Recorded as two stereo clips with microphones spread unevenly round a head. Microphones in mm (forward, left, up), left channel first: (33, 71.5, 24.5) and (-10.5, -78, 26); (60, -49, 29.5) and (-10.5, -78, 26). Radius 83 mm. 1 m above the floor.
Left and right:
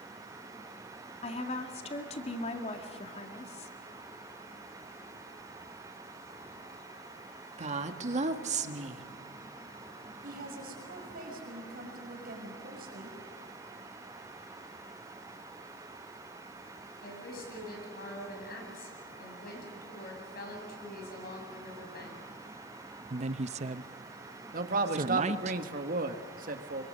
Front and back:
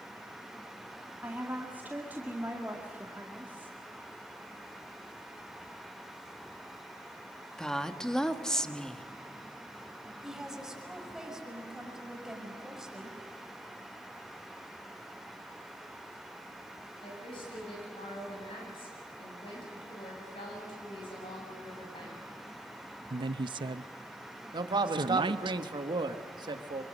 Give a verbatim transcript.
I have asked her to be my wife for Paris. God loves me. He has a square face when you come to look at him closely. I wish they went to borrow an axe and went for felling trees along the river bank. And then he said, "They'll probably Sir stop Knight. at Greens for wood," said Fulk.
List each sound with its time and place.
1.2 s a woman speaking: 125° left, 2 m
7.6 s a woman speaking: 60° right, 1.7 m
10.2 s a woman speaking: 75° right, 6 m
17.0 s a woman speaking: 45° left, 7.5 m
23.1 s a woman speaking: 155° right, 0.7 m
24.5 s a man speaking: 140° right, 1.5 m